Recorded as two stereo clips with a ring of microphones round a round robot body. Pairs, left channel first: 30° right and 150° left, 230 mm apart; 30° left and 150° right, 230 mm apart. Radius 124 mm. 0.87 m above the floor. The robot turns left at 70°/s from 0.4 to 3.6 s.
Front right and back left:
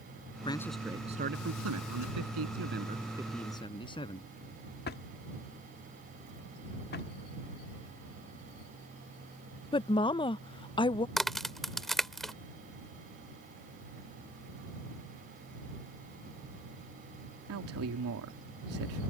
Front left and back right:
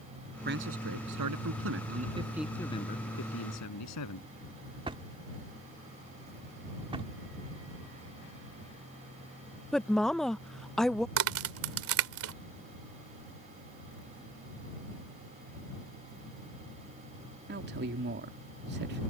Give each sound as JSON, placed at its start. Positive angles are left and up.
{"t": 0.5, "sound": "a man speaking", "azimuth_deg": -100}
{"t": 4.9, "sound": "a drawer", "azimuth_deg": -80}
{"t": 9.7, "sound": "a woman speaking", "azimuth_deg": -55}
{"t": 11.2, "sound": "a crack", "azimuth_deg": -120}
{"t": 17.5, "sound": "a man speaking", "azimuth_deg": 165}